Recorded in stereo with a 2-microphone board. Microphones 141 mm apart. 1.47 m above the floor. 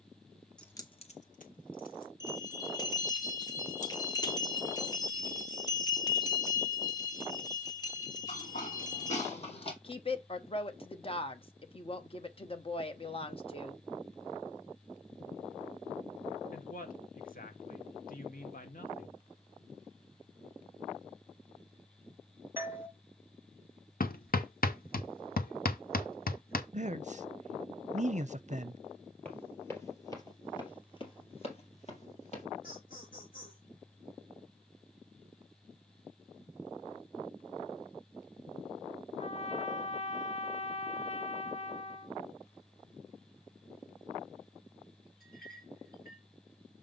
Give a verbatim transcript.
Keep it or throw it to the dogs. If you won't give it to the boy it belongs to. And what, exactly, do you mean by nothing? There's millions of them.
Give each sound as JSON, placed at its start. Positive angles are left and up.
{"t": 0.6, "sound": "keys jangling", "side_deg": 5, "distance_m": 0.8}
{"t": 2.2, "sound": "a bell", "side_deg": 25, "distance_m": 1.0}
{"t": 8.3, "sound": "footsteps", "side_deg": 60, "distance_m": 3.5}
{"t": 9.8, "sound": "a woman speaking", "side_deg": 40, "distance_m": 1.0}
{"t": 16.5, "sound": "a man speaking", "side_deg": 70, "distance_m": 1.4}
{"t": 22.6, "sound": "a doorbell", "side_deg": -15, "distance_m": 0.7}
{"t": 24.0, "sound": "hammering", "side_deg": 80, "distance_m": 0.9}
{"t": 26.7, "sound": "a man speaking", "side_deg": -55, "distance_m": 0.6}
{"t": 29.2, "sound": "running footsteps", "side_deg": 10, "distance_m": 2.0}
{"t": 32.6, "sound": "laughter", "side_deg": 75, "distance_m": 5.0}
{"t": 39.2, "sound": "a trumpet", "side_deg": 45, "distance_m": 0.8}
{"t": 45.2, "sound": "a clink", "side_deg": 80, "distance_m": 2.5}